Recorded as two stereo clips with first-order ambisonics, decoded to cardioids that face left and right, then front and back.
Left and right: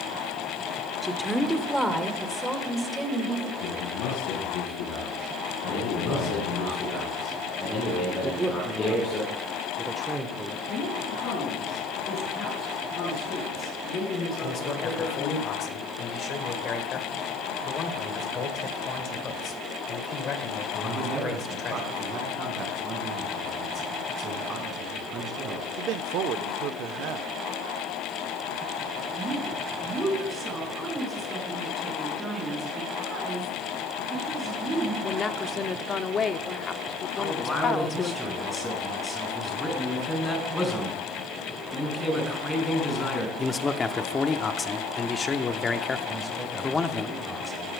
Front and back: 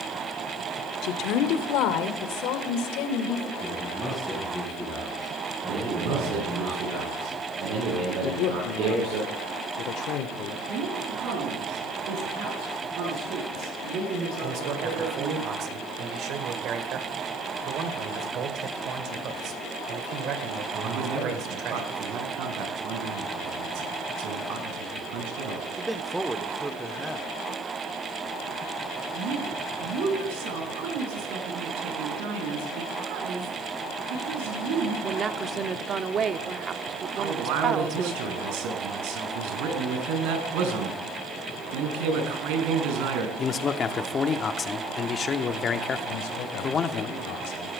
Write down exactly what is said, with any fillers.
She turned to fly, but saw him standing by her. With a train pulled. Things work after fully oxen, and be sure you carry careful. The one pony has gold tipped horns and hoofs, and if you reckon with them, use the race to treasure. She bent forward and took her hat. You, you saw unsuspecting taking diamonds because, because you... When Nackerson had gone away, perhaps, with one of his pals. The history of myself was written within that bosom. It became a craving desire. You must look after forty oxen, and be sure you are very careful. For one of them,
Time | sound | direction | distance
1.0 | a woman speaking | 5° left | 1.4 m
3.6 | a man speaking | 100° left | 5 m
5.7 | a man speaking | 155° left | 7.5 m
8.2 | a man speaking | 5° right | 1.2 m
10.7 | a woman speaking | 150° left | 7 m
14.4 | a man speaking | 140° left | 2 m
20.8 | a man speaking | 155° right | 4.5 m
25.8 | a man speaking | 95° right | 1.0 m
29.1 | a woman speaking | 170° right | 5 m
35.0 | a woman speaking | 135° left | 0.8 m
37.2 | a man speaking | 175° left | 5 m
43.4 | a man speaking | 35° left | 0.9 m
46.1 | a man speaking | straight ahead | 3.5 m